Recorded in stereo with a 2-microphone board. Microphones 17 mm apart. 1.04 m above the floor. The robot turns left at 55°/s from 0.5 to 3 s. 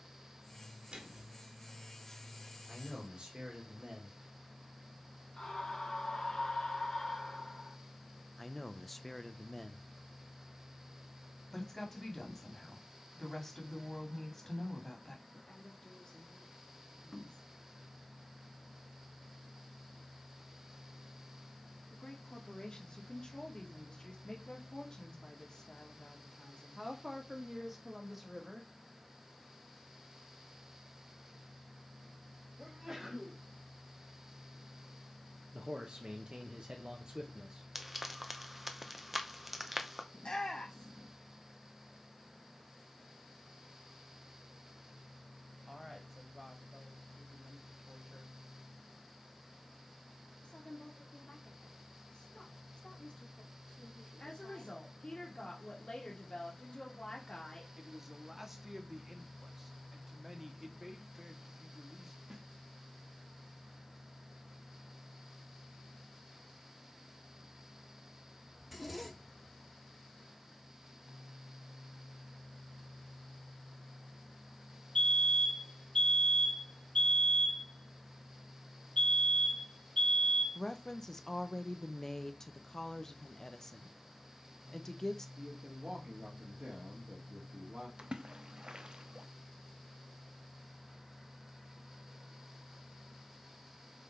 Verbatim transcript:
I know the spirit of the men. I know the spirit of the men. But it's got to be done somehow. The rest of the world needs to know about that. The great corporations who control these industries make their fortunes by this style of advertising. How far from here is Columbus River? The horse maintained his headlong swiftness. Ass! Alright, said Roscoe, leaving them to torture. So then both came back at them. Stop, stop, Mister P. As a result, Peter got what later developed into a black eye. It was the last day of the inquest, and to many it bade fair to be released. Reference has already been made to the collars upon Edison, and to give... He had been walking up and down, but with the lock...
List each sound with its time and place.
0.9 s a microwave: 65° right (ahead or behind), 1.5 m; by 1.3 s 85° right, 1.5 m
2.7 s a man speaking: 50° right (ahead or behind), 3 m; by 4.2 s 70° right (ahead or behind), 3 m
5.4 s a scream: 60° left (ahead or behind), 3.5 m
8.4 s a man speaking: 5° left (ahead or behind), 0.6 m
11.5 s a woman speaking: 20° left (ahead or behind), 2 m
15.3 s a woman speaking: 40° left (ahead or behind), 3.5 m
17.1 s knocking: 45° left (ahead or behind), 0.8 m
21.9 s a woman speaking: 50° left (ahead or behind), 2 m
26.8 s a woman speaking: 15° right (ahead or behind), 1.5 m
32.6 s a sneeze: 25° right (ahead or behind), 2.5 m
35.5 s a man speaking: 60° right (ahead or behind), 0.9 m
37.8 s frying: 15° right (ahead or behind), 0.9 m
40.1 s a shout: 65° left (ahead or behind), 0.9 m
45.7 s a woman speaking: 5° right (ahead or behind), 1.9 m
50.4 s a woman speaking: 80° left, 2.5 m
54.2 s a woman speaking: 55° left (ahead or behind), 1.7 m
57.8 s a man speaking: 10° right (ahead or behind), 1.3 m
62.3 s a snare drum: 45° right (ahead or behind), 1.0 m
68.6 s a zipper: centre (ahead or behind), 1.4 m
75.0 s a fire alarm: 70° left (ahead or behind), 3.5 m
80.5 s a woman speaking: 25° left (ahead or behind), 0.8 m
85.4 s a man speaking: 85° right, 1.7 m
88.0 s a splash: 60° right (ahead or behind), 0.7 m